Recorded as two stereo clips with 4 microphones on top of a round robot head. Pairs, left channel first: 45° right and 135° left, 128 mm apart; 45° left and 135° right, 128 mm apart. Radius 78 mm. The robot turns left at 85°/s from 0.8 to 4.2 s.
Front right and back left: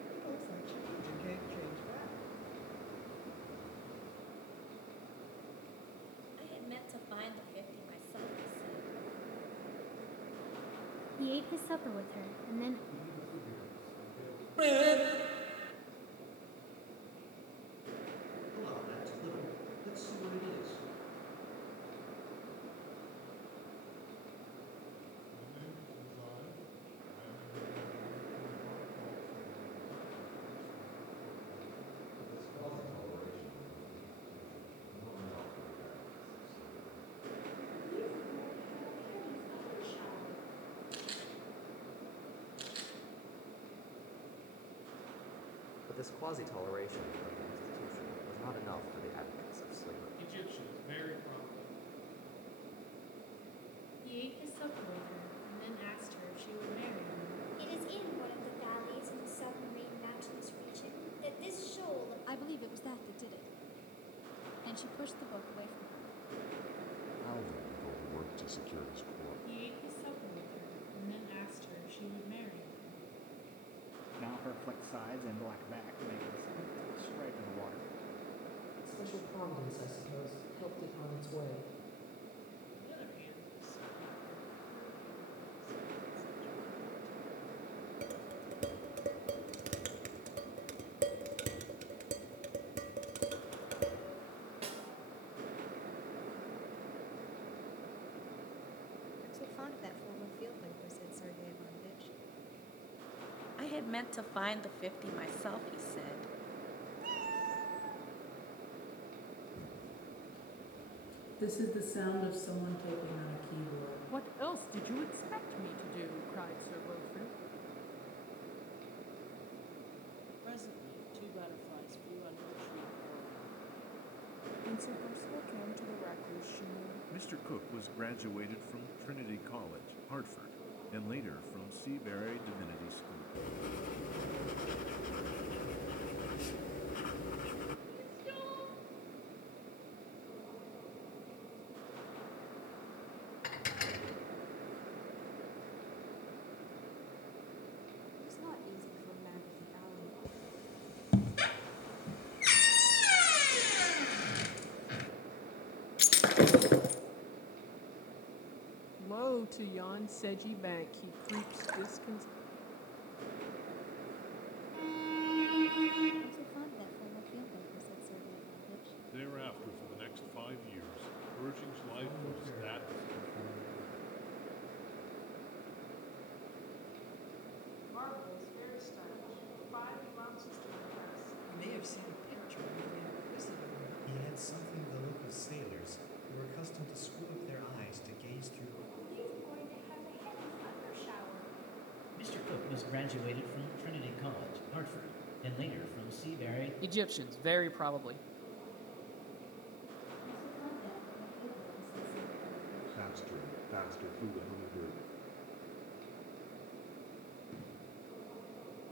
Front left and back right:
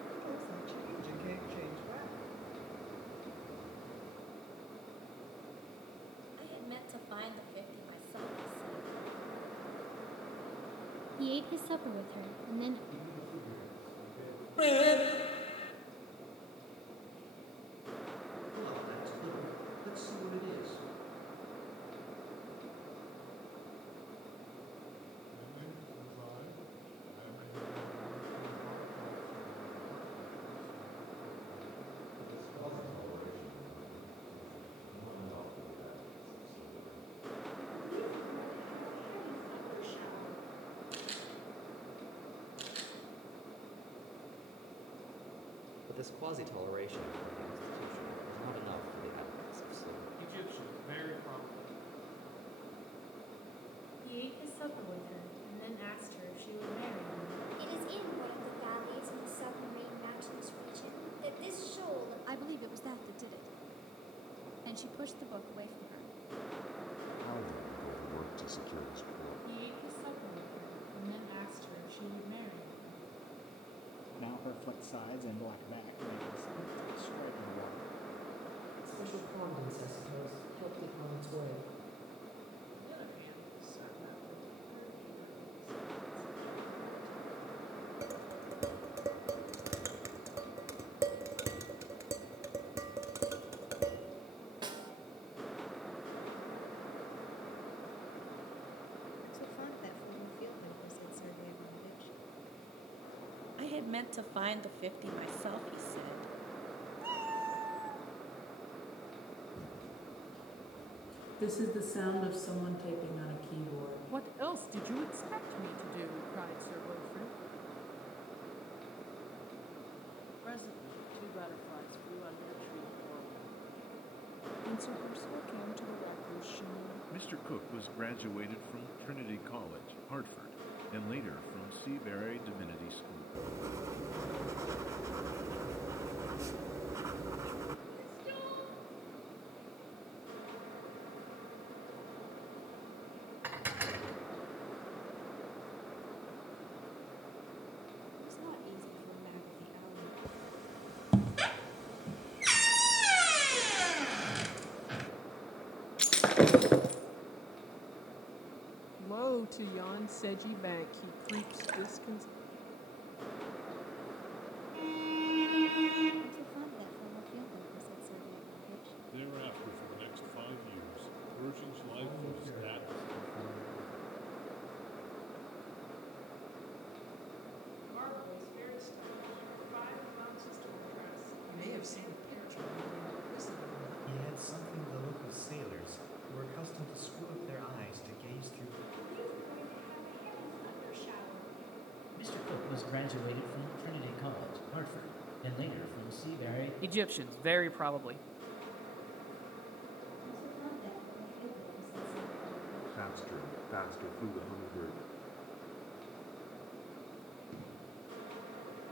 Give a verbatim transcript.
Find the fifty myself, I said. He ate his supper with her, and then... Well, that's little. Let's see what it is. But this quasi-toleration of the institution was not enough for the advocates of sin. Egyptian, very prominent. He ate his supper with her, and then asked her if she would marry him. It is in one of the valleys in the submarine mountainous region that this shoal... I believe it was that that did it. And she pushed the book away from her. Alvin go to work to secure his core. He ate his supper with her, and then asked her if she would marry him. Now her foot sides and black back made a stripe in the water. Special providence, I suppose, helped it on its way. On the other hand, I had meant to find the fifty myself, he said. This is the sound of someone typing on a keyboard. What else did you expect me to do? Cried Sir Wilfrid. Presently, two butterflies flew under a tree forward. And Sir Percival came to the recluse she knew. Mister Cook was graduated from Trinity College, Hartford, and later from Seabury Divinity School. Lo, to yon sedgy bank he creeps discon... Thereafter, for the next five years, Pershing's life was that. Marvelous, very stylish. Five flounces to impress. I may have seen a picture of him inquisitively. He had something of the look of sailors who were accustomed to screw up their eyes to gaze through. Mister Cook was graduated from Trinity College, Hartford, and later from Seabury. Egyptians, very probably. Faster and faster flew the hummingbird.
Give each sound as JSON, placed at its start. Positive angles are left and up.
{"t": 0.1, "sound": "a woman speaking", "azimuth_deg": -90, "distance_m": 2.5}
{"t": 6.4, "sound": "a woman speaking", "azimuth_deg": 175, "distance_m": 3.5}
{"t": 11.2, "sound": "a woman speaking", "azimuth_deg": -155, "distance_m": 1.1}
{"t": 12.9, "sound": "a man speaking", "azimuth_deg": -70, "distance_m": 9.0}
{"t": 14.6, "sound": "singing", "azimuth_deg": 90, "distance_m": 2.0}
{"t": 18.6, "sound": "a man speaking", "azimuth_deg": 175, "distance_m": 8.5}
{"t": 25.3, "sound": "a man speaking", "azimuth_deg": 175, "distance_m": 5.0}
{"t": 32.2, "sound": "a man speaking", "azimuth_deg": -90, "distance_m": 9.5}
{"t": 37.6, "sound": "a woman speaking", "azimuth_deg": -100, "distance_m": 8.0}
{"t": 40.9, "sound": "a camera shutter", "azimuth_deg": -175, "distance_m": 6.0}
{"t": 45.9, "sound": "a man speaking", "azimuth_deg": -110, "distance_m": 2.5}
{"t": 50.2, "sound": "a man speaking", "azimuth_deg": -60, "distance_m": 4.5}
{"t": 54.0, "sound": "a woman speaking", "azimuth_deg": -30, "distance_m": 3.0}
{"t": 57.6, "sound": "a woman speaking", "azimuth_deg": -85, "distance_m": 3.5}
{"t": 62.3, "sound": "a woman speaking", "azimuth_deg": -85, "distance_m": 1.1}
{"t": 67.2, "sound": "a man speaking", "azimuth_deg": -5, "distance_m": 1.4}
{"t": 69.5, "sound": "a woman speaking", "azimuth_deg": -75, "distance_m": 4.0}
{"t": 74.2, "sound": "a man speaking", "azimuth_deg": 60, "distance_m": 0.9}
{"t": 78.8, "sound": "a man speaking", "azimuth_deg": -95, "distance_m": 3.0}
{"t": 82.8, "sound": "a woman speaking", "azimuth_deg": -80, "distance_m": 3.5}
{"t": 88.0, "sound": "dishes clattering", "azimuth_deg": 160, "distance_m": 1.8}
{"t": 94.6, "sound": "a snare drum", "azimuth_deg": 175, "distance_m": 3.0}
{"t": 99.2, "sound": "a woman speaking", "azimuth_deg": 45, "distance_m": 1.9}
{"t": 103.6, "sound": "a woman speaking", "azimuth_deg": -130, "distance_m": 1.2}
{"t": 107.0, "sound": "a cat meowing", "azimuth_deg": 155, "distance_m": 1.5}
{"t": 109.5, "sound": "typing on a keyboard", "azimuth_deg": -40, "distance_m": 4.0}
{"t": 114.1, "sound": "a woman speaking", "azimuth_deg": -95, "distance_m": 1.1}
{"t": 120.4, "sound": "a woman speaking", "azimuth_deg": 120, "distance_m": 1.3}
{"t": 124.7, "sound": "a woman speaking", "azimuth_deg": 20, "distance_m": 0.9}
{"t": 127.1, "sound": "a man speaking", "azimuth_deg": -10, "distance_m": 0.9}
{"t": 133.3, "sound": "writing", "azimuth_deg": -65, "distance_m": 0.8}
{"t": 137.9, "sound": "crying", "azimuth_deg": -145, "distance_m": 2.5}
{"t": 143.4, "sound": "dishes clattering", "azimuth_deg": -60, "distance_m": 1.5}
{"t": 148.2, "sound": "a woman speaking", "azimuth_deg": -160, "distance_m": 2.5}
{"t": 150.2, "sound": "a squeak", "azimuth_deg": -45, "distance_m": 0.9}
{"t": 156.0, "sound": "breaking glass", "azimuth_deg": -40, "distance_m": 0.9}
{"t": 159.0, "sound": "a woman speaking", "azimuth_deg": 0, "distance_m": 0.6}
{"t": 161.2, "sound": "dripping", "azimuth_deg": -160, "distance_m": 2.0}
{"t": 164.7, "sound": "a violin", "azimuth_deg": -170, "distance_m": 3.5}
{"t": 166.2, "sound": "a woman speaking", "azimuth_deg": -90, "distance_m": 1.0}
{"t": 169.1, "sound": "a man speaking", "azimuth_deg": -125, "distance_m": 1.3}
{"t": 171.9, "sound": "a man speaking", "azimuth_deg": -10, "distance_m": 6.0}
{"t": 177.9, "sound": "a woman speaking", "azimuth_deg": -105, "distance_m": 4.5}
{"t": 181.5, "sound": "a woman speaking", "azimuth_deg": -70, "distance_m": 3.0}
{"t": 184.1, "sound": "a man speaking", "azimuth_deg": -55, "distance_m": 3.5}
{"t": 188.8, "sound": "a woman speaking", "azimuth_deg": -150, "distance_m": 5.5}
{"t": 192.2, "sound": "a man speaking", "azimuth_deg": -10, "distance_m": 4.5}
{"t": 196.8, "sound": "a man speaking", "azimuth_deg": 165, "distance_m": 0.6}
{"t": 200.2, "sound": "a woman speaking", "azimuth_deg": -95, "distance_m": 9.5}
{"t": 203.0, "sound": "a man speaking", "azimuth_deg": 115, "distance_m": 1.7}
{"t": 207.5, "sound": "an explosion", "azimuth_deg": -145, "distance_m": 5.5}